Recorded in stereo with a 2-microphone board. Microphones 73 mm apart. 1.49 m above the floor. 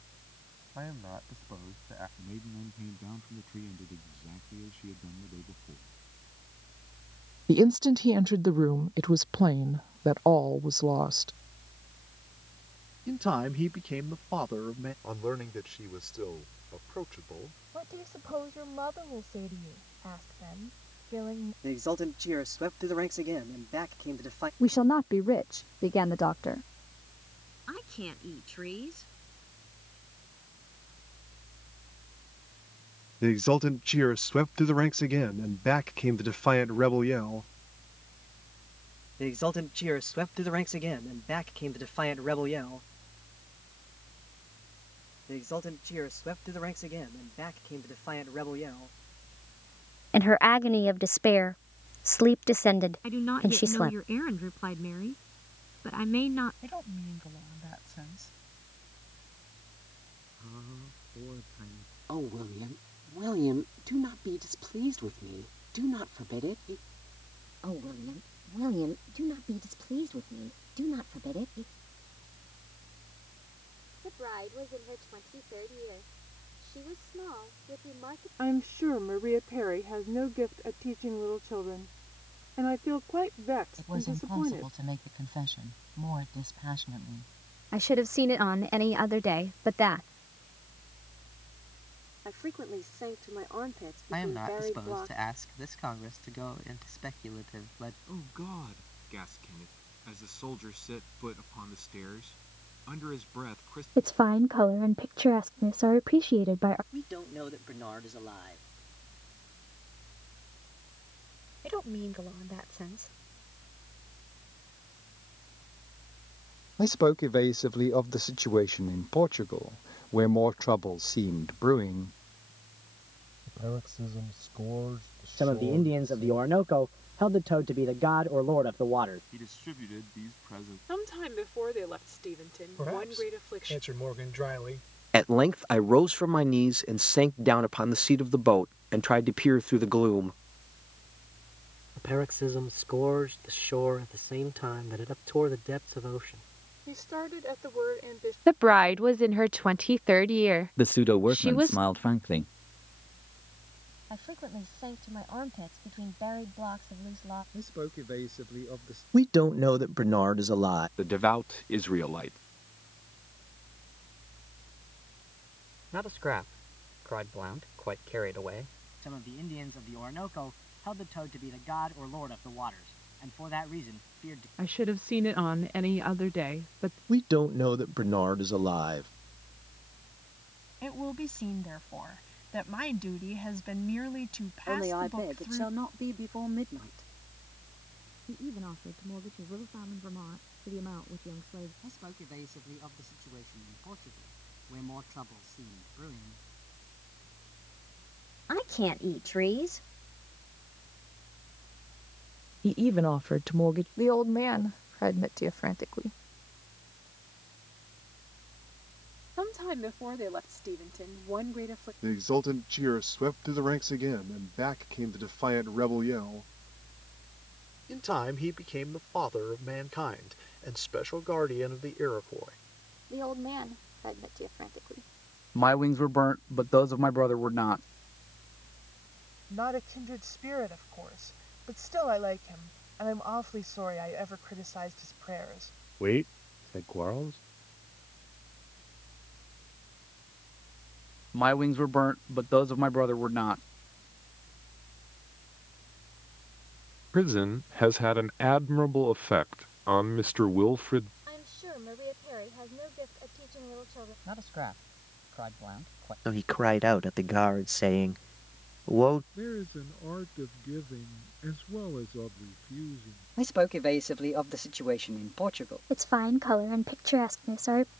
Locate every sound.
0.8 s a man speaking: 35° right (ahead or behind)
2.2 s a man speaking: 10° right (ahead or behind)
7.5 s a woman speaking: 70° right (ahead or behind)
13.1 s a man speaking: 15° right (ahead or behind)
15.0 s a man speaking: 5° right (ahead or behind)
17.7 s a woman speaking: 45° right (ahead or behind)
21.6 s a man speaking: 55° right (ahead or behind)
24.6 s a woman speaking: 55° left (ahead or behind)
27.7 s a woman speaking: 10° left (ahead or behind)
33.2 s a man speaking: 10° left (ahead or behind)
39.2 s a man speaking: 15° left (ahead or behind)
45.3 s a man speaking: 45° left (ahead or behind)
50.1 s a woman speaking: 35° left (ahead or behind)
53.0 s a woman speaking: 25° left (ahead or behind)
56.6 s a woman speaking: 5° left (ahead or behind)
60.4 s a man speaking: 40° right (ahead or behind)
62.1 s a woman speaking: 80° right
67.6 s a woman speaking: 70° right (ahead or behind)
74.0 s a woman speaking: 70° right (ahead or behind)
78.4 s a woman speaking: 40° right (ahead or behind)
83.8 s a woman speaking: 80° right
87.7 s a woman speaking: 40° right (ahead or behind)
92.2 s a woman speaking: 50° right (ahead or behind)
94.1 s a man speaking: 10° left (ahead or behind)
98.1 s a man speaking: 5° right (ahead or behind)
104.0 s a woman speaking: 80° right
106.9 s a man speaking: centre (ahead or behind)
111.6 s a woman speaking: 15° right (ahead or behind)
116.8 s a man speaking: 60° left (ahead or behind)
123.5 s a man speaking: 80° right
125.4 s a man speaking: 75° right (ahead or behind)
129.3 s a man speaking: 5° left (ahead or behind)
130.9 s a woman speaking: centre (ahead or behind)
132.8 s a man speaking: 5° left (ahead or behind)
135.1 s a man speaking: 15° right (ahead or behind)
142.0 s a man speaking: 25° right (ahead or behind)
146.9 s a woman speaking: 55° right (ahead or behind)
148.5 s a woman speaking: 15° right (ahead or behind)
150.8 s a man speaking: 25° left (ahead or behind)
154.1 s a woman speaking: 85° right
157.5 s a man speaking: 50° right (ahead or behind)
159.1 s a man speaking: 55° right (ahead or behind)
161.0 s a man speaking: 20° left (ahead or behind)
165.9 s a man speaking: 20° right (ahead or behind)
169.0 s a man speaking: 20° left (ahead or behind)
174.6 s a woman speaking: 20° right (ahead or behind)
177.1 s a man speaking: 80° right
180.8 s a woman speaking: 15° left (ahead or behind)
184.7 s a woman speaking: 50° right (ahead or behind)
188.3 s a woman speaking: 25° right (ahead or behind)
191.8 s a man speaking: 45° right (ahead or behind)
198.5 s a woman speaking: 45° left (ahead or behind)
202.6 s a woman speaking: 5° right (ahead or behind)
204.0 s a woman speaking: 50° left (ahead or behind)
209.4 s a woman speaking: 55° right (ahead or behind)
212.0 s a man speaking: 80° right
217.9 s a man speaking: 5° left (ahead or behind)
223.1 s a woman speaking: 80° right
225.6 s a man speaking: 45° left (ahead or behind)
229.5 s a woman speaking: 45° right (ahead or behind)
236.0 s a man speaking: 25° left (ahead or behind)
241.3 s a man speaking: 15° left (ahead or behind)
247.1 s a man speaking: 20° right (ahead or behind)
251.3 s a woman speaking: 75° right (ahead or behind)
254.2 s a man speaking: 85° right
256.2 s a man speaking: 5° left (ahead or behind)
259.4 s a man speaking: 25° left (ahead or behind)
263.4 s a man speaking: 5° left (ahead or behind)
265.9 s a woman speaking: 50° right (ahead or behind)